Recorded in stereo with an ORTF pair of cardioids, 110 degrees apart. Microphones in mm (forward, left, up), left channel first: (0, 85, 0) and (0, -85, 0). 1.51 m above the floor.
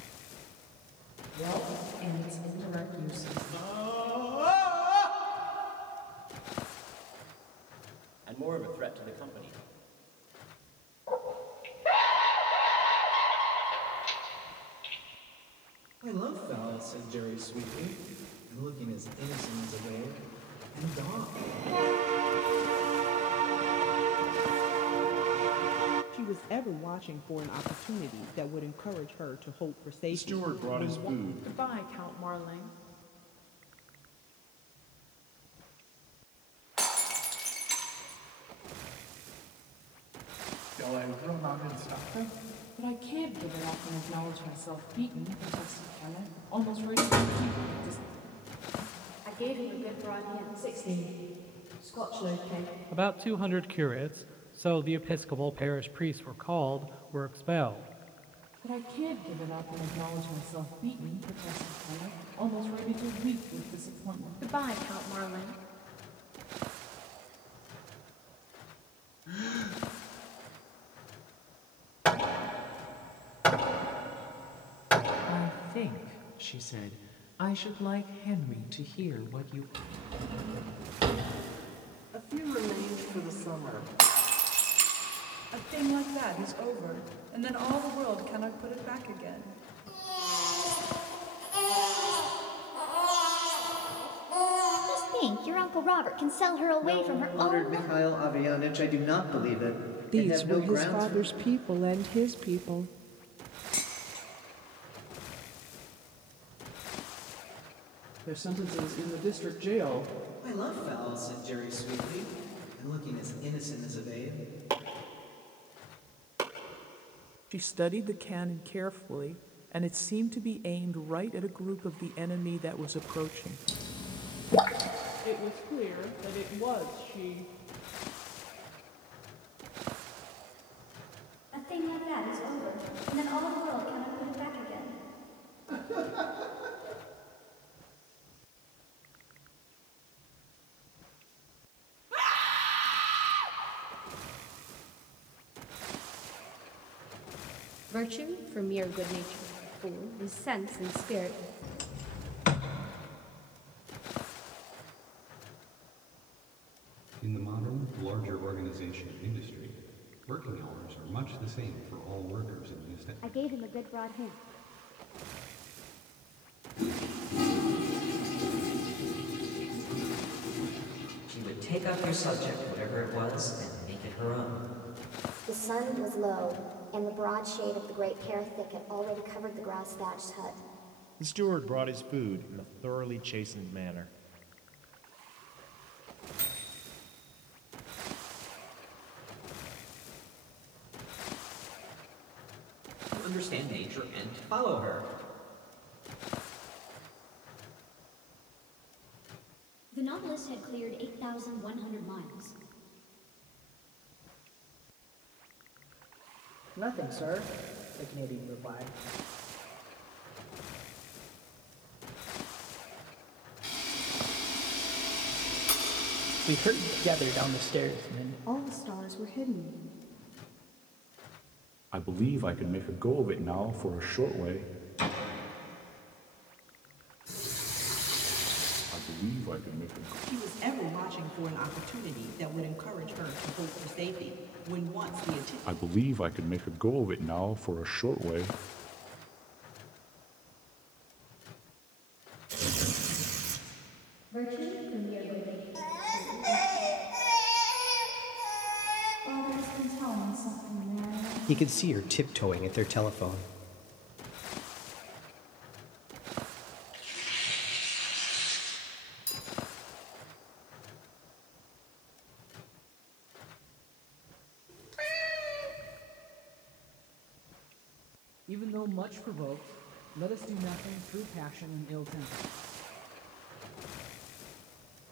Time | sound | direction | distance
1.3 | a woman speaking | 65° left | 7.5 m
3.5 | a scream | 55° left | 3.5 m
8.3 | a man speaking | 55° right | 2.5 m
11.1 | a scream | 45° left | 6.5 m
16.0 | a man speaking | 50° right | 3 m
21.4 | a bell | 45° right | 0.7 m
26.1 | a woman speaking | 40° left | 0.5 m
30.1 | a man speaking | 35° right | 2.5 m
31.4 | a woman speaking | 65° left | 1.9 m
36.8 | breaking glass | straight ahead | 3.5 m
40.8 | a man speaking | 55° right | 3 m
42.8 | a woman speaking | 30° left | 3 m
47.0 | a door slam | 15° left | 3 m
49.2 | a woman speaking | 15° left | 6.5 m
50.5 | a woman speaking | 35° left | 5.5 m
52.9 | a man speaking | 10° right | 0.6 m
58.6 | a woman speaking | 35° right | 3.5 m
64.4 | a woman speaking | 5° left | 2.5 m
69.3 | a gasp | 65° left | 1.2 m
72.0 | hammering | 10° left | 6 m
75.3 | a woman speaking | 65° left | 1.2 m
79.7 | a drawer | 35° right | 2.5 m
82.1 | a woman speaking | 20° right | 4 m
84.0 | breaking glass | 45° right | 3.5 m
85.5 | a woman speaking | 55° right | 2.5 m
89.9 | a baby crying | 50° left | 9 m
94.9 | a woman speaking | 35° left | 1.2 m
96.8 | a man speaking | 70° left | 2.5 m
100.1 | a woman speaking | 30° right | 0.7 m
103.7 | dishes clattering | 30° left | 3.5 m
108.3 | a woman speaking | 15° right | 2 m
110.4 | a man speaking | 65° left | 7 m
114.7 | chopping | 20° right | 3 m
117.5 | a woman speaking | 10° right | 0.6 m
123.7 | a pop | 25° left | 1.3 m
125.2 | a woman speaking | 55° left | 1.2 m
131.5 | a woman speaking | 50° left | 10 m
135.7 | laughter | 20° right | 2 m
142.1 | a scream | 40° right | 3 m
147.9 | a woman speaking | 5° right | 1.7 m
151.6 | a sliding door | 50° left | 1.4 m
157.2 | a man speaking | 45° right | 4 m
163.2 | a woman speaking | 45° left | 0.8 m
166.8 | a toilet flushing | 60° left | 4.5 m
171.3 | a man speaking | 70° left | 8.5 m
175.5 | a woman speaking | 20° right | 4.5 m
181.2 | a man speaking | 50° right | 0.9 m
186.4 | a microwave | 15° right | 3.5 m
193.1 | a man speaking | 60° right | 2 m
199.9 | a woman speaking | 35° left | 3.5 m
206.8 | a man speaking | 20° right | 3 m
213.6 | a camera shutter | 65° left | 9.5 m
216.5 | a man speaking | 30° right | 1.0 m
218.5 | a woman speaking | 15° left | 3 m
221.9 | a man speaking | 10° right | 1.7 m
225.0 | a door slam | 50° left | 8.5 m
227.3 | a running tap | 40° left | 8.5 m
228.9 | a man speaking | 20° right | 2.5 m
230.3 | a woman speaking | 50° right | 3.5 m
235.7 | a man speaking | 5° right | 0.6 m
242.5 | tearing paper | 45° right | 3.5 m
244.3 | a woman speaking | 65° left | 10 m
245.8 | a baby crying | 20° left | 3 m
249.2 | a woman speaking | 60° left | 8 m
251.5 | a man speaking | 40° left | 0.8 m
256.9 | tearing paper | 40° left | 6.5 m
259.3 | a bell | 15° left | 6 m
264.7 | a cat meowing | 5° left | 3 m
268.5 | a man speaking | 70° right | 0.8 m